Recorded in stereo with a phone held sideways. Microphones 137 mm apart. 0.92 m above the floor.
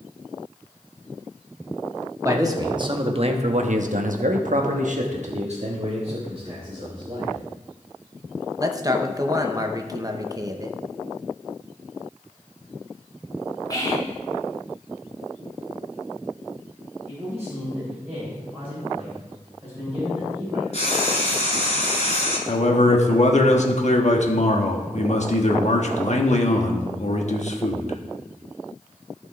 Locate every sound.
2.2 s a man speaking: 25° right (ahead or behind), 1.4 m; by 7.4 s 35° right (ahead or behind), 2.5 m
8.6 s a man speaking: 25° right (ahead or behind), 0.8 m
13.7 s whispering: 25° left (ahead or behind), 2.5 m
17.1 s a man speaking: 20° right (ahead or behind), 3.5 m
20.7 s frying: 55° left (ahead or behind), 2 m
22.5 s a man speaking: 60° left (ahead or behind), 1.3 m